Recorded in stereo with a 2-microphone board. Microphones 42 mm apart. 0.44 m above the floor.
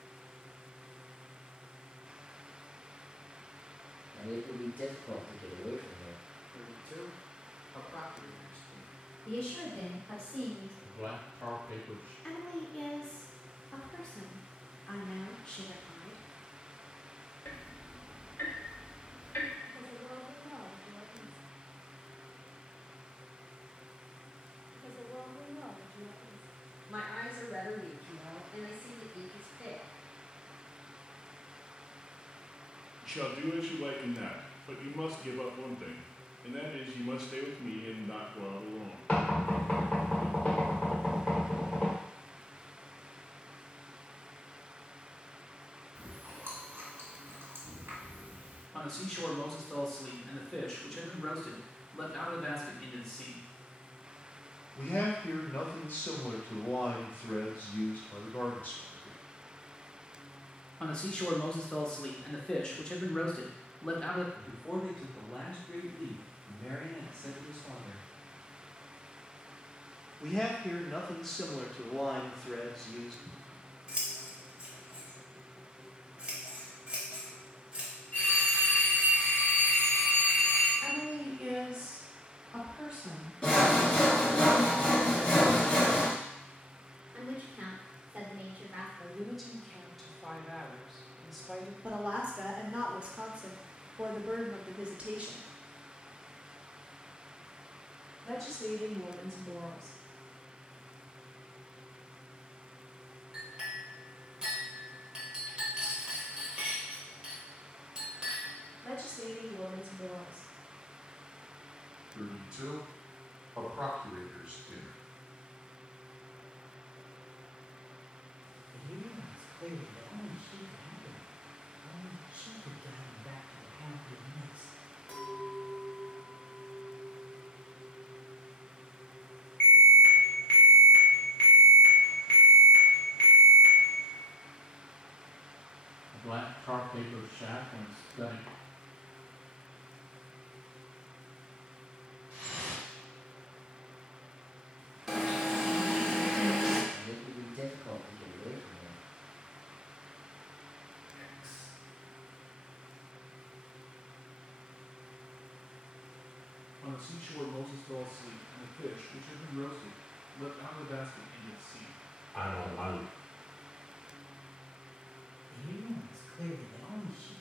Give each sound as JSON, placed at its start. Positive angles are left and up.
{"t": 4.1, "sound": "a man speaking", "side_deg": 40, "distance_m": 1.7}
{"t": 6.5, "sound": "a man speaking", "side_deg": 35, "distance_m": 1.2}
{"t": 9.2, "sound": "a woman speaking", "side_deg": 20, "distance_m": 2.0}
{"t": 10.8, "sound": "a man speaking", "side_deg": -50, "distance_m": 1.6}
{"t": 12.2, "sound": "a woman speaking", "side_deg": 20, "distance_m": 0.8}
{"t": 17.4, "sound": "ticking", "side_deg": 50, "distance_m": 0.6}
{"t": 19.7, "sound": "a woman speaking", "side_deg": -30, "distance_m": 0.9}
{"t": 24.7, "sound": "a woman speaking", "side_deg": 20, "distance_m": 1.3}
{"t": 26.9, "sound": "a woman speaking", "side_deg": -25, "distance_m": 1.5}
{"t": 33.0, "sound": "a man speaking", "side_deg": -10, "distance_m": 0.8}
{"t": 39.1, "sound": "knocking", "side_deg": 30, "distance_m": 1.4}
{"t": 46.0, "sound": "chewing", "side_deg": -70, "distance_m": 1.3}
{"t": 48.7, "sound": "a man speaking", "side_deg": 10, "distance_m": 1.2}
{"t": 54.8, "sound": "a man speaking", "side_deg": 45, "distance_m": 1.1}
{"t": 60.8, "sound": "a man speaking", "side_deg": 20, "distance_m": 0.7}
{"t": 64.3, "sound": "a man speaking", "side_deg": 20, "distance_m": 1.0}
{"t": 70.2, "sound": "a man speaking", "side_deg": 5, "distance_m": 0.8}
{"t": 73.3, "sound": "scissors", "side_deg": -25, "distance_m": 1.1}
{"t": 78.1, "sound": "a phone ringing", "side_deg": 40, "distance_m": 1.7}
{"t": 80.8, "sound": "a woman speaking", "side_deg": -20, "distance_m": 1.2}
{"t": 83.4, "sound": "sawing", "side_deg": 20, "distance_m": 1.4}
{"t": 87.1, "sound": "a woman speaking", "side_deg": -40, "distance_m": 1.2}
{"t": 89.0, "sound": "a woman speaking", "side_deg": 0, "distance_m": 1.0}
{"t": 91.8, "sound": "a woman speaking", "side_deg": -30, "distance_m": 0.9}
{"t": 98.2, "sound": "a woman speaking", "side_deg": 5, "distance_m": 1.9}
{"t": 103.3, "sound": "a clink", "side_deg": -20, "distance_m": 1.3}
{"t": 108.8, "sound": "a woman speaking", "side_deg": 45, "distance_m": 1.6}
{"t": 112.1, "sound": "a man speaking", "side_deg": -25, "distance_m": 1.7}
{"t": 118.7, "sound": "a man speaking", "side_deg": -30, "distance_m": 0.9}
{"t": 125.1, "sound": "a clink", "side_deg": 30, "distance_m": 1.1}
{"t": 129.6, "sound": "an alarm", "side_deg": 30, "distance_m": 1.9}
{"t": 136.1, "sound": "a man speaking", "side_deg": 10, "distance_m": 2.0}
{"t": 138.5, "sound": "tapping", "side_deg": -5, "distance_m": 0.8}
{"t": 142.3, "sound": "dripping", "side_deg": -30, "distance_m": 1.9}
{"t": 145.1, "sound": "an alarm", "side_deg": -10, "distance_m": 0.8}
{"t": 146.9, "sound": "a man speaking", "side_deg": -30, "distance_m": 1.1}
{"t": 151.1, "sound": "whispering", "side_deg": -10, "distance_m": 1.8}
{"t": 156.8, "sound": "a man speaking", "side_deg": 25, "distance_m": 1.8}
{"t": 162.3, "sound": "a man speaking", "side_deg": 20, "distance_m": 1.1}
{"t": 165.5, "sound": "a man speaking", "side_deg": 15, "distance_m": 1.9}